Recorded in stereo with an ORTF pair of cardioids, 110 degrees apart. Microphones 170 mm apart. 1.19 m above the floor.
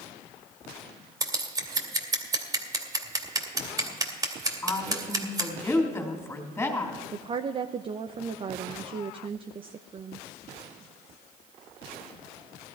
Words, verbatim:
I can forgive them for that. They parted at the door from the garden, and she returned to the sick room.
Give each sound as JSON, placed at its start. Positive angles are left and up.
{"t": 1.2, "sound": "scissors", "azimuth_deg": -20, "distance_m": 2.0}
{"t": 4.6, "sound": "a woman speaking", "azimuth_deg": 15, "distance_m": 3.0}
{"t": 7.1, "sound": "a woman speaking", "azimuth_deg": -35, "distance_m": 0.7}